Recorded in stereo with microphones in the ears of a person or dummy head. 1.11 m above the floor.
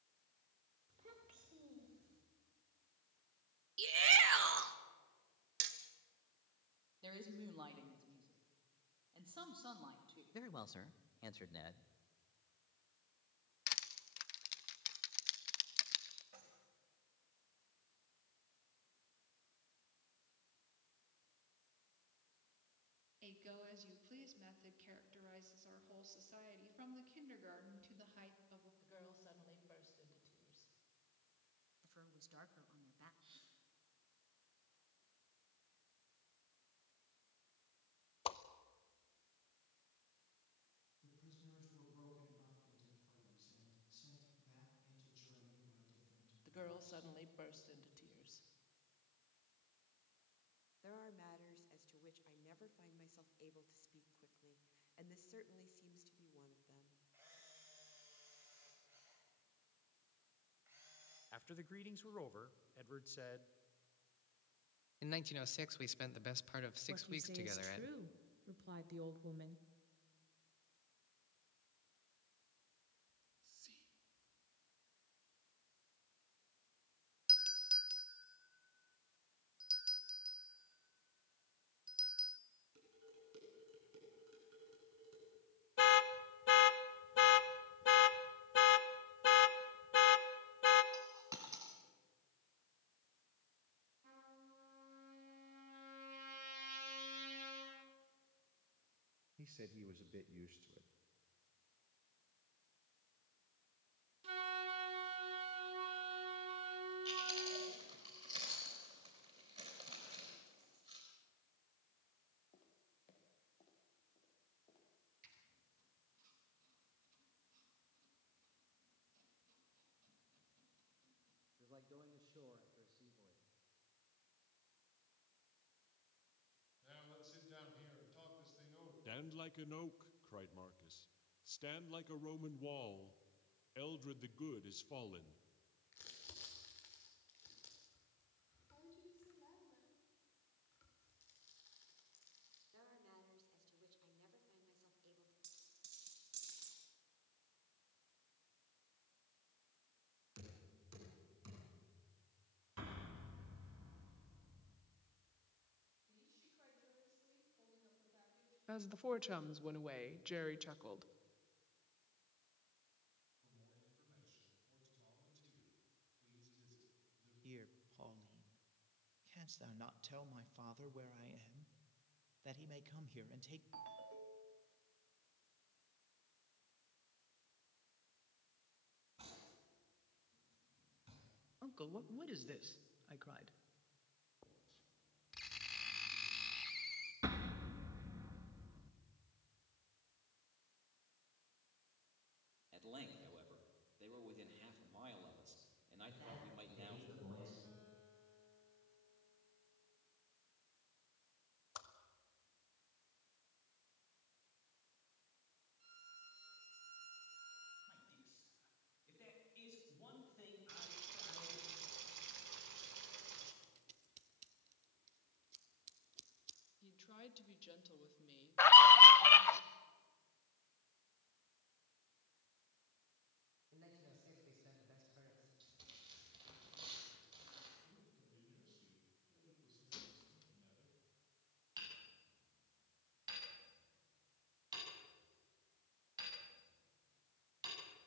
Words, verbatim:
Yeah! There is moonlight in his music. And some sunlight, too. Very well, sir, answered Ned. A go-as-you-please method characterizes our whole society from the kindergarten to the height of... The girl suddenly burst into tears. The fur was darker on their back. The prisoners were broken up into parties and sent back into Germany by different... The girl suddenly burst into tears. There are matters as to which I never find myself able to speak quickly, and this certainly seems to be one of them. After the greetings were over, Edward said, In nineteen oh six, we spent the best part of six weeks together. What you say is true, replied the old woman. See. He said he was a bit used to it. It was like going ashore after a sea voyage. Now let's sit down here and talk this thing over. Stand like an oak, cried Marcus. Stand like a Roman wall. Eldred the Good is fallen. Why would you be so louder? There are matters as to which I never find myself able to... Please, she cried joyously, holding up the package. As the four chums went away, Jerry chuckled. For more information or to volunteer, please visit Liverpool. Dear Pauline, canst thou not tell my father where I am, that he may come here and take... Uncle, what, what is this? I cried. At length, however, they were within half a mile of us, and I thought we might now... The voice. My dear sir, if there is one thing I try... He tried to be gentle with me. In nineteen oh six, we spent the best part of... You look very nursey. Your lip was sensitive. What's the matter?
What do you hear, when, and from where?
0.9 s a child speaking: 35° right (ahead or behind), 3.5 m; by 2.2 s 50° right (ahead or behind), 4 m
3.8 s a shout: 70° right (ahead or behind), 1.5 m
5.6 s hammering: 50° right (ahead or behind), 1.1 m
7.0 s a woman speaking: 25° right (ahead or behind), 2.5 m
10.3 s a man speaking: 20° left (ahead or behind), 0.7 m
13.7 s crushing: 45° left (ahead or behind), 0.7 m
16.3 s keys jangling: 50° right (ahead or behind), 4 m
23.2 s a woman speaking: 45° right (ahead or behind), 3 m
28.8 s a woman speaking: 15° left (ahead or behind), 4.5 m
31.8 s a woman speaking: 75° right (ahead or behind), 1.6 m
33.2 s a gasp: 30° right (ahead or behind), 5 m
38.2 s a whoosh: 30° left (ahead or behind), 0.9 m
41.0 s a man speaking: 60° left (ahead or behind), 8.5 m
46.5 s a woman speaking: 40° left (ahead or behind), 2.0 m
50.8 s a woman speaking: 45° left (ahead or behind), 1.6 m
57.1 s a camera shutter: 15° right (ahead or behind), 6.5 m
61.3 s a man speaking: 5° left (ahead or behind), 0.7 m
65.0 s a man speaking: 40° left (ahead or behind), 0.6 m
66.9 s a woman speaking: 55° right (ahead or behind), 1.1 m
73.1 s whispering: 85° right, 1.8 m
77.3 s a doorbell: 10° right (ahead or behind), 0.7 m
82.8 s dishes clattering: 80° right, 8.5 m
85.8 s an alarm: 55° left (ahead or behind), 1.2 m
90.9 s a dropped coin: 15° right (ahead or behind), 3 m
94.0 s a trumpet: 45° right (ahead or behind), 7 m
99.4 s a man speaking: 45° right (ahead or behind), 0.8 m
104.2 s a flute: 30° right (ahead or behind), 0.6 m
107.0 s chewing: 30° right (ahead or behind), 3.5 m
112.5 s footsteps: 40° left (ahead or behind), 4 m; by 114.9 s 25° left (ahead or behind), 6.5 m
115.2 s a squeak: 45° right (ahead or behind), 4.5 m
121.6 s a man speaking: 25° right (ahead or behind), 1.4 m
126.8 s a man speaking: centre (ahead or behind), 8.5 m
129.1 s a man speaking: 20° left (ahead or behind), 0.6 m
135.9 s crumpling: 10° left (ahead or behind), 5 m
142.7 s a woman speaking: 75° right (ahead or behind), 3 m
145.4 s a dropped coin: 55° right (ahead or behind), 4 m
150.4 s knocking: 90° right, 7 m
152.8 s an explosion: 85° right, 5.5 m
156.1 s a woman speaking: 20° right (ahead or behind), 7.5 m
158.7 s a woman speaking: 5° right (ahead or behind), 0.9 m
163.4 s a man speaking: 60° right (ahead or behind), 7.5 m
167.4 s a man speaking: 40° right (ahead or behind), 0.8 m
173.7 s a ringtone: 75° right (ahead or behind), 1.1 m
179.2 s cutlery clinking: 30° right (ahead or behind), 4 m
181.6 s a man speaking: 10° right (ahead or behind), 1.0 m
184.4 s writing: centre (ahead or behind), 2.5 m
187.2 s an explosion: 15° right (ahead or behind), 1.3 m
192.7 s a man speaking: 35° right (ahead or behind), 3 m
196.1 s a man speaking: 80° right, 8.5 m
197.6 s a guitar: 20° right (ahead or behind), 4 m
201.8 s a whoosh: 80° left, 1.9 m
205.8 s a violin: 30° right (ahead or behind), 7 m
207.9 s a man speaking: 15° left (ahead or behind), 7 m
210.7 s boiling: 60° right (ahead or behind), 2.5 m
213.6 s scissors: 35° right (ahead or behind), 1.0 m
216.8 s a woman speaking: 30° left (ahead or behind), 2.5 m
218.6 s a scream: 10° left (ahead or behind), 0.8 m
223.7 s a man speaking: 70° right (ahead or behind), 4 m
225.6 s tearing paper: 25° right (ahead or behind), 5.5 m
227.8 s a man speaking: 25° right (ahead or behind), 9 m
229.9 s a gunshot: 20° left (ahead or behind), 1.4 m
231.8 s hammering: 25° right (ahead or behind), 8.5 m